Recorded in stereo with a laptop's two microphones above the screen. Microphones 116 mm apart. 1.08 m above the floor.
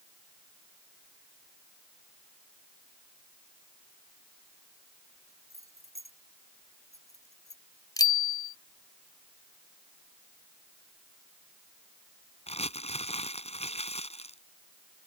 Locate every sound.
5.5 s keys jangling: 65° left (ahead or behind); by 7.6 s 85° left
8.0 s a bicycle bell: 35° left (ahead or behind)
12.5 s crumpling: 65° left (ahead or behind)